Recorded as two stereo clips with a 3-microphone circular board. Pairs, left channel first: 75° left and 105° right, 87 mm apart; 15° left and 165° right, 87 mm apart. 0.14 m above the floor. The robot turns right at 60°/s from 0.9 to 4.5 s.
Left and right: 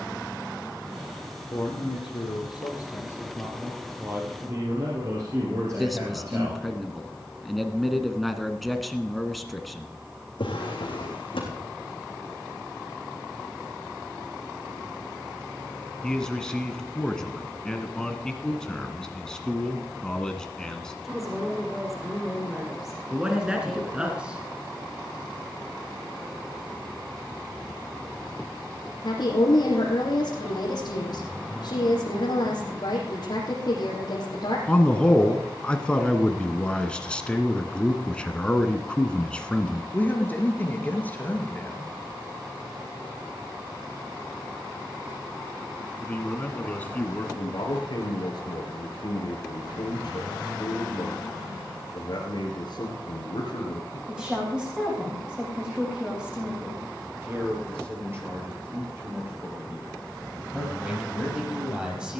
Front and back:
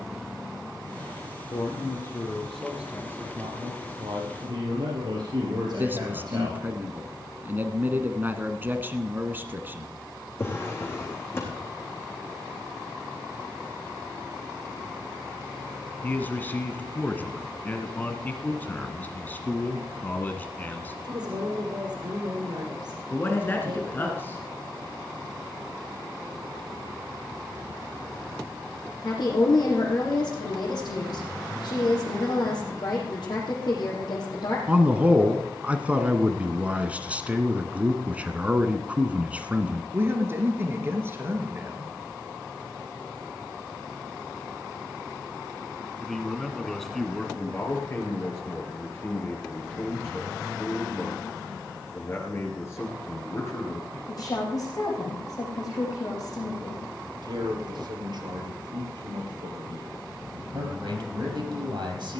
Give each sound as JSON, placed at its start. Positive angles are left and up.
{"t": 1.5, "sound": "a man speaking", "azimuth_deg": 40, "distance_m": 4.0}
{"t": 4.4, "sound": "a man speaking", "azimuth_deg": -155, "distance_m": 4.0}
{"t": 5.8, "sound": "a man speaking", "azimuth_deg": 165, "distance_m": 1.2}
{"t": 10.4, "sound": "a drawer", "azimuth_deg": 75, "distance_m": 3.5}
{"t": 16.0, "sound": "a man speaking", "azimuth_deg": 5, "distance_m": 1.5}
{"t": 21.0, "sound": "a woman speaking", "azimuth_deg": 175, "distance_m": 4.0}
{"t": 23.1, "sound": "a man speaking", "azimuth_deg": -35, "distance_m": 1.9}
{"t": 29.0, "sound": "a woman speaking", "azimuth_deg": 45, "distance_m": 3.5}
{"t": 34.7, "sound": "a man speaking", "azimuth_deg": 140, "distance_m": 1.3}
{"t": 39.9, "sound": "a man speaking", "azimuth_deg": 140, "distance_m": 2.5}
{"t": 46.0, "sound": "a man speaking", "azimuth_deg": 95, "distance_m": 1.4}
{"t": 47.4, "sound": "a man speaking", "azimuth_deg": 70, "distance_m": 3.0}
{"t": 54.1, "sound": "a woman speaking", "azimuth_deg": -25, "distance_m": 8.0}
{"t": 57.2, "sound": "a man speaking", "azimuth_deg": -165, "distance_m": 3.5}
{"t": 60.5, "sound": "a man speaking", "azimuth_deg": 180, "distance_m": 4.0}